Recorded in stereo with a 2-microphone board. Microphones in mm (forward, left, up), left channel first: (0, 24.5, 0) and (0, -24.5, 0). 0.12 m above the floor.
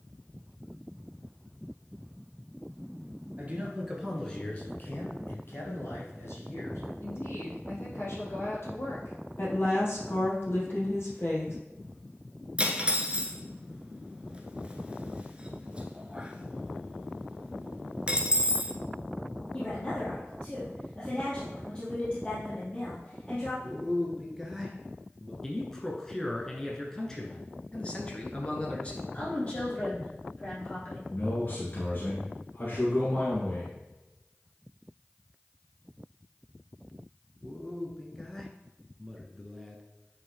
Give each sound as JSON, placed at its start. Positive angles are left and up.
{"t": 3.4, "sound": "a man speaking", "side_deg": -30, "distance_m": 1.8}
{"t": 7.0, "sound": "a woman speaking", "side_deg": 60, "distance_m": 3.5}
{"t": 9.4, "sound": "a woman speaking", "side_deg": 50, "distance_m": 3.0}
{"t": 12.6, "sound": "cutlery clinking", "side_deg": -25, "distance_m": 0.9}
{"t": 19.5, "sound": "a woman speaking", "side_deg": 25, "distance_m": 3.0}
{"t": 23.6, "sound": "a man speaking", "side_deg": -5, "distance_m": 2.0}
{"t": 25.4, "sound": "a man speaking", "side_deg": 10, "distance_m": 1.3}
{"t": 27.7, "sound": "a man speaking", "side_deg": 25, "distance_m": 1.5}
{"t": 29.1, "sound": "a woman speaking", "side_deg": 35, "distance_m": 4.0}
{"t": 31.1, "sound": "a man speaking", "side_deg": 40, "distance_m": 2.0}
{"t": 37.4, "sound": "a man speaking", "side_deg": 10, "distance_m": 1.1}